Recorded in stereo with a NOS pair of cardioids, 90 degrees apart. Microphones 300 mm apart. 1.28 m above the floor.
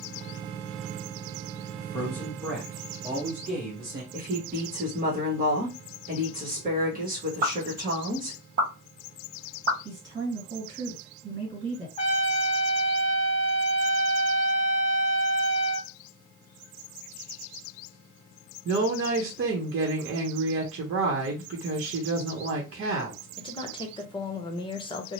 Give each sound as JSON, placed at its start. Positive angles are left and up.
{"t": 1.8, "sound": "a man speaking", "azimuth_deg": 15, "distance_m": 1.4}
{"t": 4.1, "sound": "a woman speaking", "azimuth_deg": -30, "distance_m": 1.2}
{"t": 7.4, "sound": "a pop", "azimuth_deg": -50, "distance_m": 1.2}
{"t": 9.8, "sound": "a woman speaking", "azimuth_deg": -30, "distance_m": 1.9}
{"t": 12.0, "sound": "a trumpet", "azimuth_deg": 20, "distance_m": 1.5}
{"t": 18.6, "sound": "a woman speaking", "azimuth_deg": -45, "distance_m": 0.9}
{"t": 23.4, "sound": "a woman speaking", "azimuth_deg": 20, "distance_m": 1.0}